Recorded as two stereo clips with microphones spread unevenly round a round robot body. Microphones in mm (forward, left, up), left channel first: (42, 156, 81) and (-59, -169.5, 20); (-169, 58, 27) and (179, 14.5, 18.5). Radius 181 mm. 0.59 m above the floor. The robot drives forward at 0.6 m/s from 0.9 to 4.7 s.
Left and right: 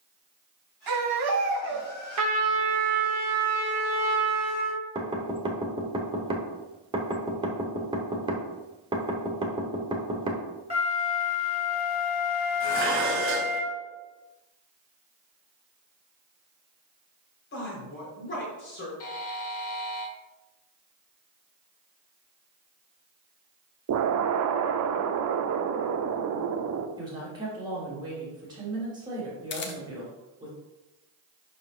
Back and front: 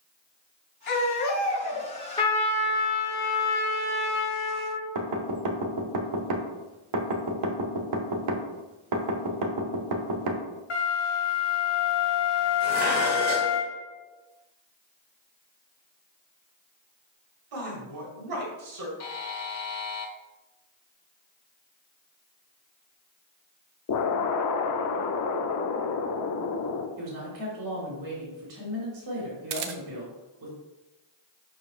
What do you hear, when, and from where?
0.9 s a baby crying: 125° right, 2.5 m; by 1.9 s 135° right, 3 m
2.2 s a trumpet: 110° right, 1.8 m; by 4.9 s 145° right, 2.5 m
5.0 s knocking: 35° right, 1.1 m
10.7 s a flute: straight behind, 3 m
12.6 s dishes clattering: 55° right, 2.5 m
17.5 s a woman speaking: 10° left, 3.5 m
19.0 s a buzzer: 125° left, 1.6 m
23.9 s an explosion: 145° right, 0.6 m
27.0 s a woman speaking: 35° right, 3 m
29.5 s a camera shutter: 10° left, 0.8 m